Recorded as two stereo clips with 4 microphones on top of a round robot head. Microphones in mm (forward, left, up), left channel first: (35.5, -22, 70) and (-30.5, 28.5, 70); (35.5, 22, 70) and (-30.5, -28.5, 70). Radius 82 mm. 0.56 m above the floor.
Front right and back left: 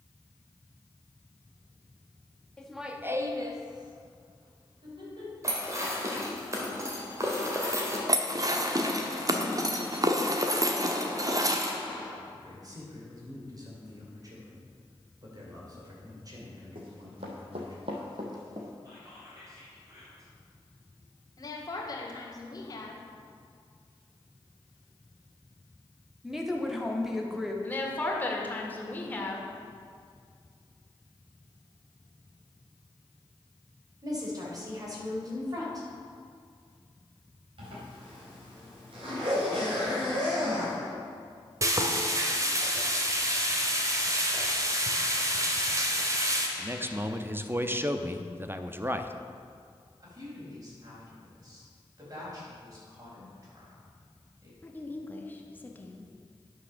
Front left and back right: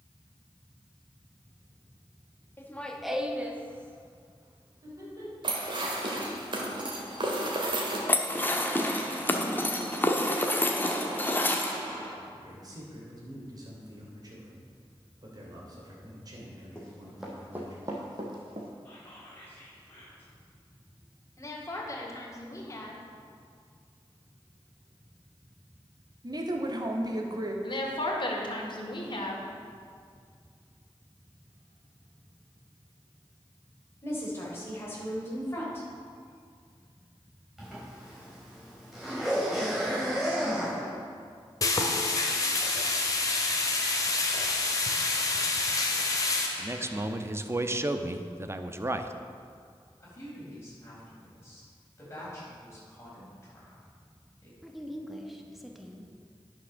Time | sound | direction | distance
2.6 | laughter | 30° left | 1.1 m
5.4 | dishes clattering | 165° right | 1.8 m
8.1 | dishes clattering | 100° left | 1.1 m
12.3 | a man speaking | straight behind | 3 m
16.8 | running footsteps | 120° left | 2 m
18.9 | whispering | 100° left | 2.0 m
21.4 | a woman speaking | 5° right | 1.9 m
26.2 | a woman speaking | 135° right | 1.4 m
27.6 | a woman speaking | 30° left | 1.9 m
34.0 | a woman speaking | 100° left | 3 m
37.6 | a zipper | 130° left | 4 m
41.6 | frying | 90° left | 1.1 m
46.6 | a man speaking | 175° right | 0.7 m
50.0 | a woman speaking | 95° left | 4 m
54.6 | a woman speaking | 55° right | 1.3 m